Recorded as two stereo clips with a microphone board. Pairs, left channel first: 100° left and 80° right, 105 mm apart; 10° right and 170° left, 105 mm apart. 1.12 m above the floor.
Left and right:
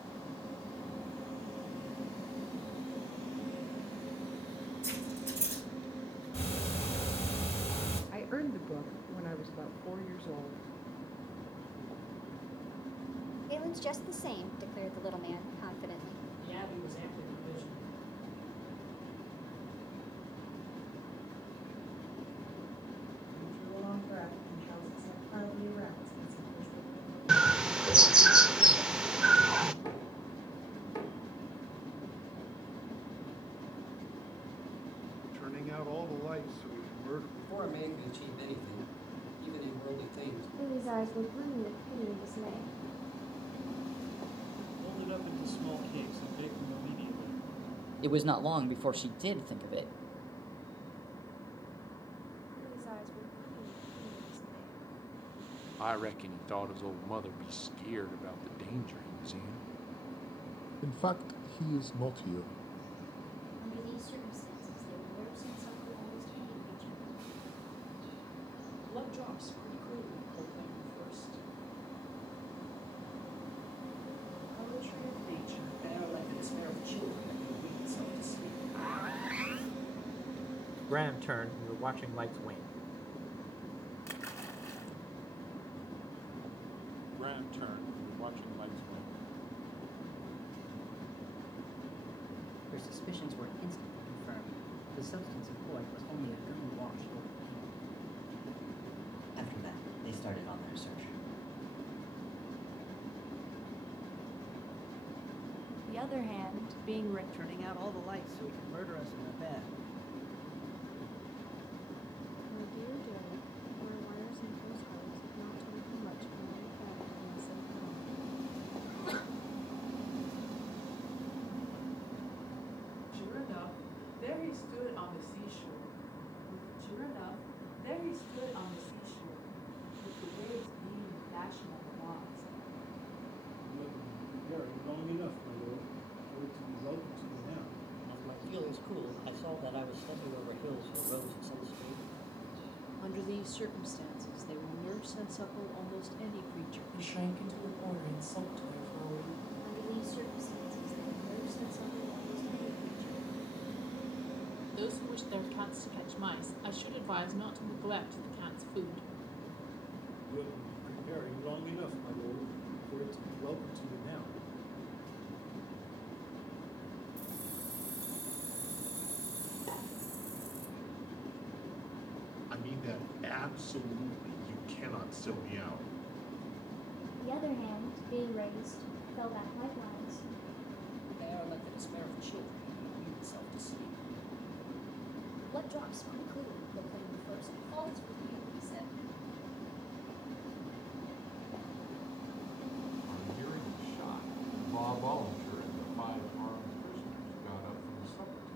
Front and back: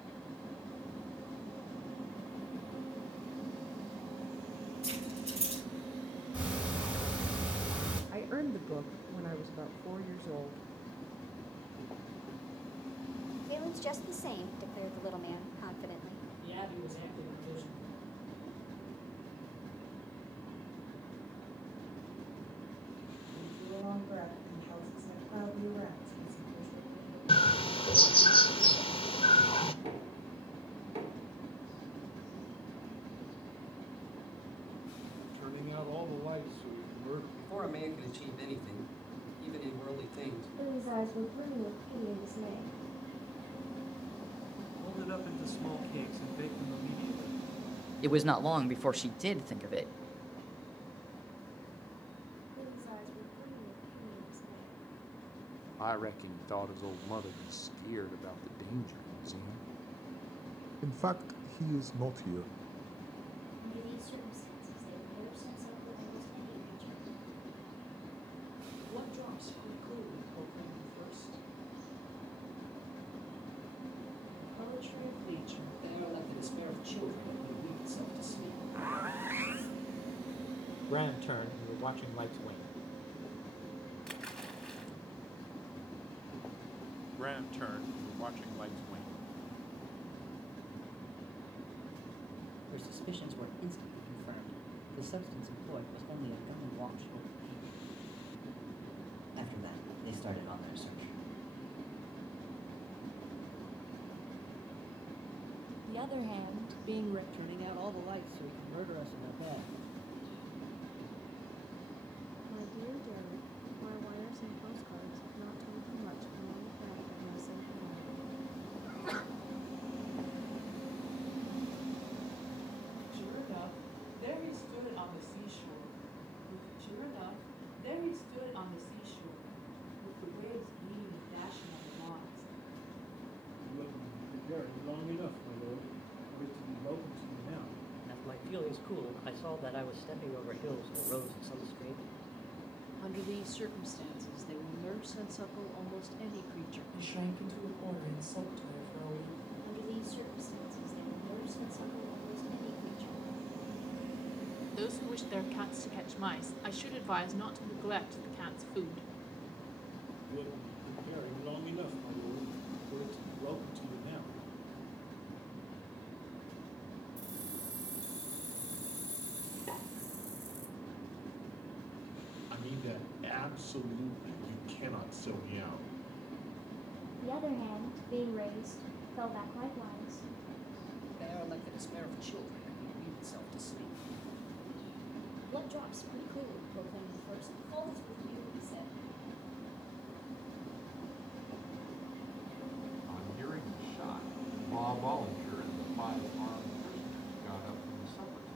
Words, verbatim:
I earned the book when I was about four years old. Phelan's just the same, declared the little man confidently. The Abbey was amply provisioned. He drew a long breath and held himself proudly erect as he pushed over the book. Turning out all the lights so we can murder. Before a man can achieve anything, even in worldly things, Lily's eyes were brimming with pity and dismay. Fold it up into small cakes and bake them immediately. It was not long before she did think of it. Lily's eyes were brimming with pity and dismay. I reckon he thought his old mother would be scared about the danger he was in. In fact, he is not here. Under these circumstances, they would never sense Uncle almost any creature. Blood drops pretty clearly to proclaim him first. Poetry of nature, they are like the despair of children that may weep itself to sleep. Graham turned and we were watching lights wane. Graham turned and we were watching lights wane. Their suspicions were instantly confirmed. The substance employed was only a gummy wash over the paint. After that, they started on their search. The other hand, being re- turning out all the lights so he could murder us in our bed. My dear Derek, my wires and postcards have not told you much beyond the fact of my safe home. Sure enough, there he stood on the seashore. Sure enough, there he stood on the seashore, with the waves beating and dashing on the logs. Regarding long enough, my lord, for it to be welcome to you now. As my feelings cooled, I saw that I was stepping over hills or roads in some strait. Under these circumstances, they will nerve sensible almost any creature. He shrank into a corner and sulked there for a week. Under these circumstances, they will nerve sensible almost any creature. Those who wish their cats to catch mice, I should advise not to neglect the cat's food. You have been preparing long enough, my lord, for it to be welcome to you now. I mean that absolutely you cannot sell me out. The other hand, being raised, fell back likewise. They are like the despair of children that may weep itself to sleep. Blood drops pretty clearly, proclaimed the first. All is with you, he said. On hearing the shot, Bob Bollinger and the five armed prisoners got up from the supper table.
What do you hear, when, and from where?
4.8 s keys jangling: 170° left, 6 m
6.3 s ticking: 90° left, 3 m
8.1 s a woman speaking: 160° left, 0.7 m
13.5 s a woman speaking: 50° left, 0.9 m
16.4 s a man speaking: 140° left, 5 m
23.3 s a woman speaking: 130° left, 4 m
27.3 s a bird: 5° left, 0.6 m
29.8 s knocking: 145° left, 3 m
35.3 s a man speaking: 160° right, 1.1 m
37.4 s a man speaking: 75° left, 2.5 m
40.6 s a woman speaking: 175° right, 1.7 m
44.8 s a man speaking: 85° right, 1.7 m
48.0 s a man speaking: 105° right, 0.5 m
52.6 s a woman speaking: 165° right, 1.7 m
55.8 s a man speaking: 25° left, 0.6 m
60.8 s a man speaking: 115° left, 0.5 m
63.6 s a woman speaking: 160° left, 5.5 m
68.8 s a woman speaking: 165° right, 6 m
74.4 s a woman speaking: 170° left, 6.5 m
75.8 s a man speaking: 170° left, 5.5 m
78.7 s a zipper: 140° right, 0.6 m
80.9 s a man speaking: 10° left, 0.6 m
84.1 s a splash: 65° left, 1.1 m
87.2 s a man speaking: 95° right, 0.8 m
92.7 s a man speaking: 145° left, 1.3 m
99.4 s a man speaking: 130° left, 2.5 m
105.9 s a woman speaking: 160° right, 0.9 m
107.3 s a man speaking: 170° right, 0.8 m
112.5 s a woman speaking: 120° left, 1.1 m
118.8 s a sneeze: 70° left, 1.1 m
123.1 s a woman speaking: 175° left, 4 m
126.8 s a woman speaking: 165° left, 6 m
133.7 s a man speaking: 130° right, 2.5 m
138.1 s a man speaking: 90° right, 1.4 m
140.9 s a dropped coin: 130° left, 5 m
143.0 s a woman speaking: 75° left, 0.9 m
146.9 s a woman speaking: 125° left, 3.5 m
149.6 s a woman speaking: 155° left, 4 m
154.8 s a woman speaking: 95° right, 1.3 m
160.3 s a man speaking: 150° left, 2.5 m
167.2 s keys jangling: 135° right, 2 m
169.7 s a pop: 60° left, 3 m
172.5 s a man speaking: 175° right, 1.9 m
177.2 s a woman speaking: 110° left, 1.8 m
181.2 s a man speaking: 75° left, 2.5 m
185.4 s a woman speaking: 150° left, 2 m
187.6 s a woman speaking: 165° right, 7 m
193.1 s a man speaking: 90° left, 3 m